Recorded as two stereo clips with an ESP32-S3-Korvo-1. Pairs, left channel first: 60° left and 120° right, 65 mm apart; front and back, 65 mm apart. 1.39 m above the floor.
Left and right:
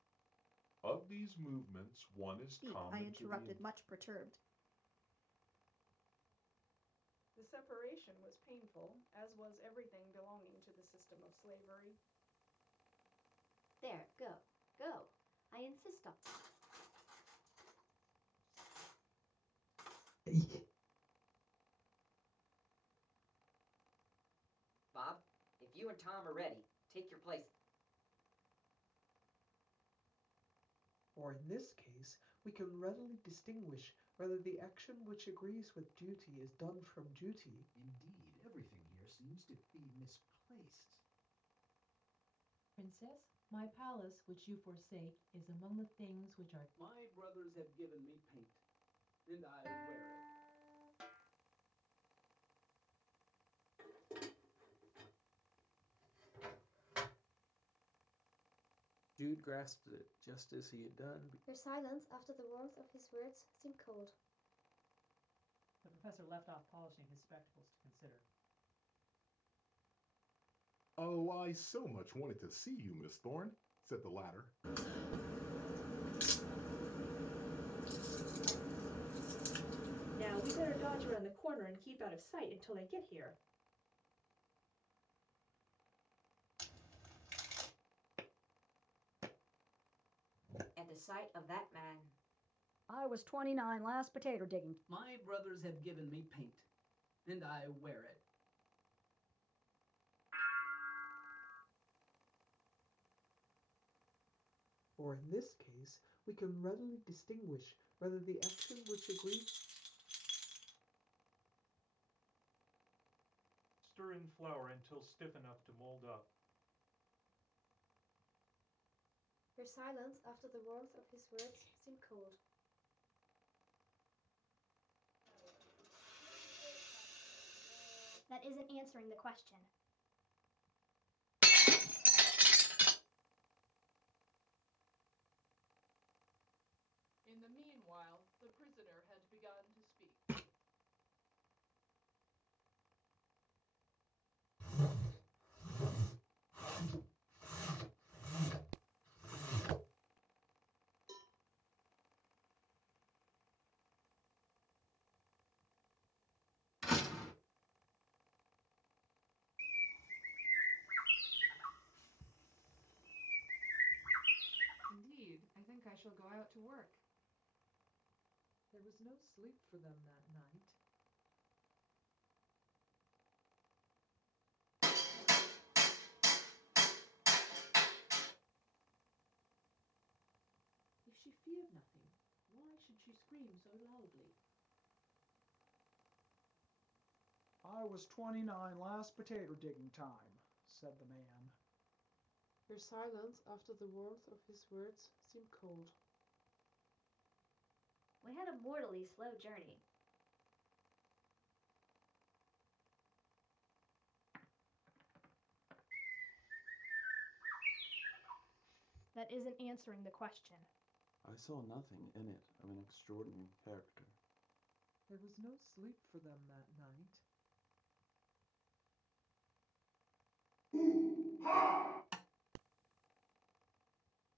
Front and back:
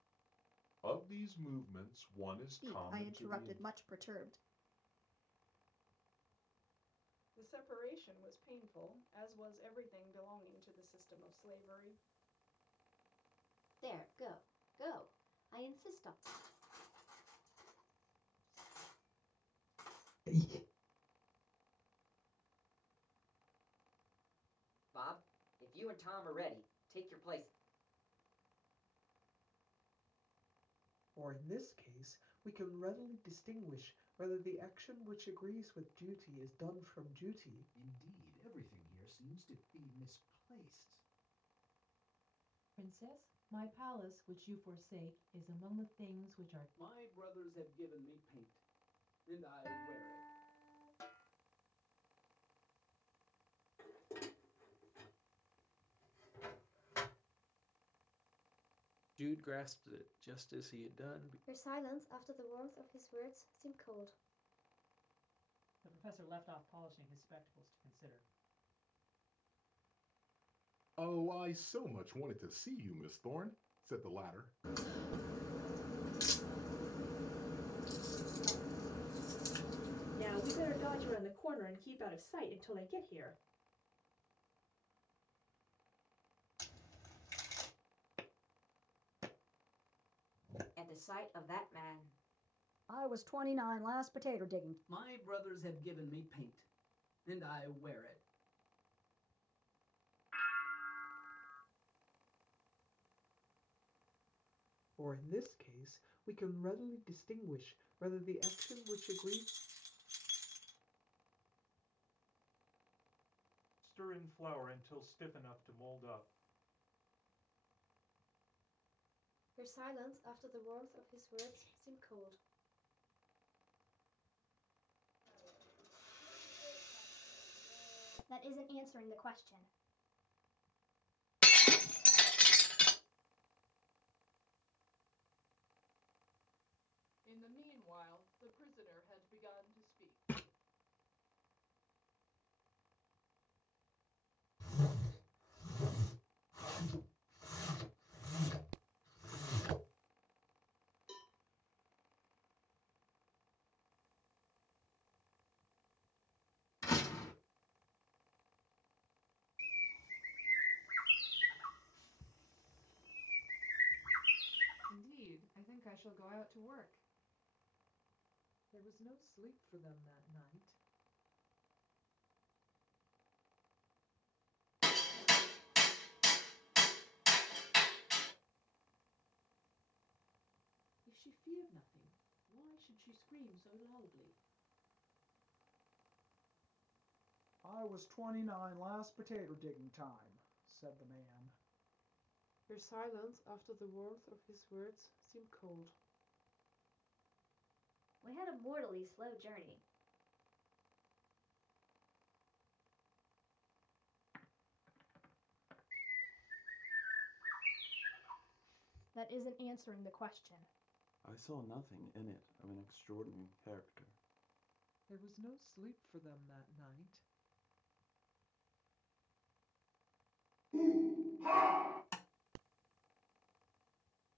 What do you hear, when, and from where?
0.8 s a man speaking: 10° right, 2.0 m
2.6 s a woman speaking: 165° right, 0.7 m
7.4 s a woman speaking: 10° left, 1.1 m
13.8 s a woman speaking: straight ahead, 1.1 m
16.2 s cutlery clinking: 35° right, 2.5 m
20.3 s breathing: 20° left, 1.3 m
24.9 s a man speaking: 20° right, 2.5 m
31.2 s a woman speaking: 140° left, 1.8 m
37.8 s a man speaking: 35° right, 1.9 m
42.8 s a woman speaking: 135° left, 1.8 m
46.8 s a man speaking: 25° right, 1.9 m
49.6 s a guitar: 40° right, 1.2 m
51.0 s a snare drum: 40° right, 1.1 m
53.8 s dishes clattering: 45° right, 1.5 m
59.2 s a man speaking: 95° left, 0.6 m
61.5 s a woman speaking: 40° left, 0.9 m
65.8 s a man speaking: 160° right, 1.4 m
71.0 s a man speaking: 120° left, 0.8 m
74.6 s a crack: 5° right, 2.5 m
80.2 s a woman speaking: 25° right, 2.5 m
86.6 s a crack: 15° right, 2.5 m
88.2 s a clap: 155° right, 0.8 m
90.8 s a woman speaking: 35° right, 2.5 m
92.9 s a woman speaking: 170° left, 0.5 m
94.9 s a man speaking: 40° right, 3 m
100.3 s a bell: 75° right, 0.8 m
105.0 s a woman speaking: 75° left, 0.7 m
108.4 s keys jangling: 165° left, 0.9 m
113.8 s a man speaking: 45° right, 1.8 m
119.6 s a woman speaking: straight behind, 1.7 m
121.4 s frying: 10° right, 1.8 m
125.2 s a hiss: 35° right, 2.5 m
128.3 s a woman speaking: 20° right, 1.6 m
131.4 s breaking glass: 65° right, 0.8 m
137.2 s a woman speaking: 35° right, 2.5 m
140.3 s a splash: 60° right, 0.6 m
144.6 s a whoosh: 10° right, 3 m
151.1 s a cowbell: 100° right, 0.9 m
156.8 s a door slam: 30° right, 1.6 m
159.6 s a bird: 20° left, 0.8 m
164.9 s a woman speaking: 50° right, 2 m
168.7 s a woman speaking: 45° right, 1.5 m
174.8 s hammering: 85° right, 1.2 m
181.1 s a woman speaking: 5° right, 2.5 m
187.6 s a woman speaking: 145° left, 0.8 m
192.7 s a woman speaking: 50° left, 0.7 m
198.2 s a woman speaking: 155° left, 1.8 m
204.3 s typing on a keyboard: 55° right, 0.8 m
205.9 s a bird: 30° right, 2.5 m
209.2 s a woman speaking: 15° right, 0.7 m
211.2 s a man speaking: 45° left, 0.6 m
215.1 s a woman speaking: 80° right, 0.7 m
220.7 s a shout: 115° left, 0.9 m
222.1 s tapping: 45° right, 0.7 m